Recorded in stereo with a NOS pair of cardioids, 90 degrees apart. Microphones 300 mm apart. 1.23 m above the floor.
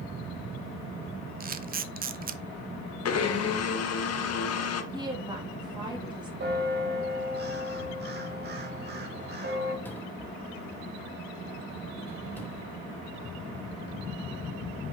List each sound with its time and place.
1.4 s a camera shutter: 30° right, 0.7 m
3.0 s a blender: 55° left, 1.1 m
4.9 s a woman speaking: 15° right, 2.5 m
6.4 s a bell: 35° right, 1.5 m
9.8 s a cupboard door: 5° left, 1.6 m